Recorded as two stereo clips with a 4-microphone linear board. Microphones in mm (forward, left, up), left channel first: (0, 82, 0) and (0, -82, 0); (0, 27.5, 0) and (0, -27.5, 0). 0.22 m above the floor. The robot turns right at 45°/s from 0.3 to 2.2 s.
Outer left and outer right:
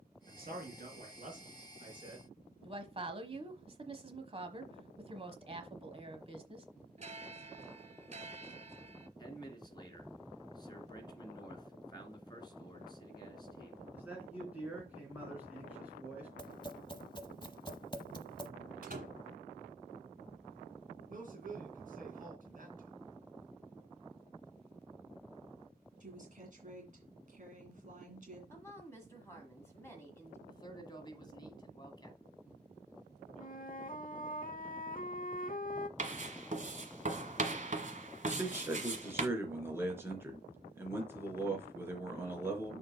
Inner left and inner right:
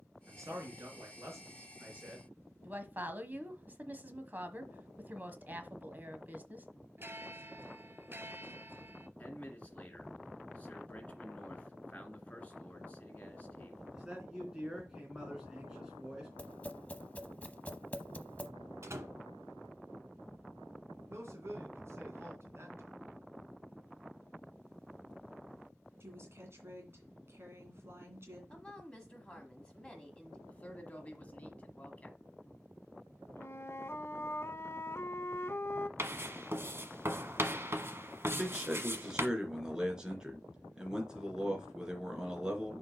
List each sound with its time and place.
0.3 s a man speaking: 105° right, 4 m; by 2.3 s 20° right, 4 m
2.6 s a woman speaking: 35° right (ahead or behind), 1.2 m
7.0 s a bell: 45° right (ahead or behind), 0.6 m
9.2 s a man speaking: 25° left (ahead or behind), 2.5 m
13.9 s a man speaking: 10° right (ahead or behind), 3 m
16.4 s tapping: 30° left (ahead or behind), 0.8 m
18.8 s a door slam: 60° right (ahead or behind), 1.9 m
21.1 s a man speaking: 55° right (ahead or behind), 3 m
26.0 s a woman speaking: 50° right (ahead or behind), 2 m
28.5 s a woman speaking: 15° left (ahead or behind), 1.3 m
30.5 s a man speaking: 25° left (ahead or behind), 1.9 m
33.4 s a flute: 55° left (ahead or behind), 0.5 m
36.0 s writing: 50° right (ahead or behind), 1.2 m
38.3 s a man speaking: 15° right (ahead or behind), 3 m